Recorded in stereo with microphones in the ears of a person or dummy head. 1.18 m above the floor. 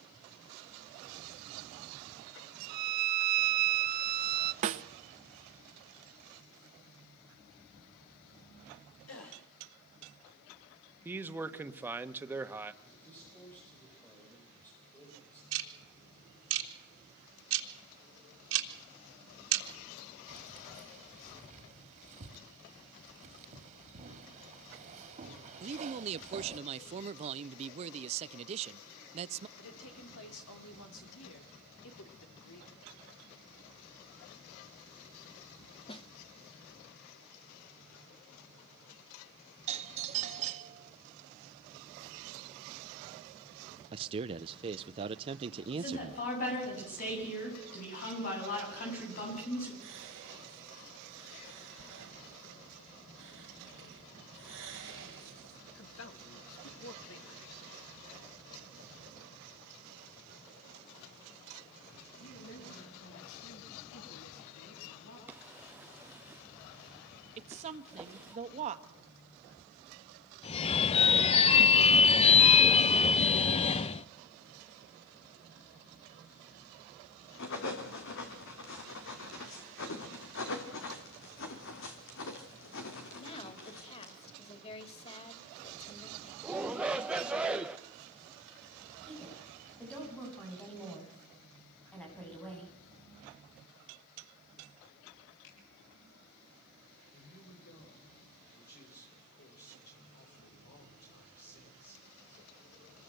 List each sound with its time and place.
2.7 s a violin: 50° right (ahead or behind), 1.0 m
4.6 s a snare drum: 35° right (ahead or behind), 0.8 m
9.1 s a gasp: 85° left, 4.5 m
11.1 s a man speaking: 10° right (ahead or behind), 1.3 m
12.8 s a man speaking: 10° left (ahead or behind), 5 m
15.5 s ticking: 80° right, 3 m
20.3 s keys jangling: 40° right (ahead or behind), 2 m
25.6 s a man speaking: 30° right (ahead or behind), 0.5 m
29.6 s a woman speaking: 70° left (ahead or behind), 3.5 m
35.9 s a snare drum: 30° left (ahead or behind), 1.3 m
39.7 s a doorbell: 35° right (ahead or behind), 1.7 m
43.9 s a man speaking: 30° right (ahead or behind), 0.7 m
45.8 s a woman speaking: 45° left (ahead or behind), 9.5 m
49.8 s whispering: 60° right (ahead or behind), 6 m
55.8 s a man speaking: 70° left (ahead or behind), 2.5 m
62.2 s a woman speaking: 75° left (ahead or behind), 9.5 m
65.3 s a drawer: 10° right (ahead or behind), 1.5 m
67.4 s a woman speaking: 35° right (ahead or behind), 1.5 m
70.4 s a phone ringing: 35° left (ahead or behind), 0.6 m
77.4 s writing: 65° left (ahead or behind), 2.5 m
83.1 s a woman speaking: 35° left (ahead or behind), 3 m
86.4 s a shout: 5° right (ahead or behind), 1.5 m
89.1 s a woman speaking: 10° left (ahead or behind), 8 m
95.4 s a finger snap: 65° left (ahead or behind), 9.5 m
97.1 s a man speaking: 45° left (ahead or behind), 4.5 m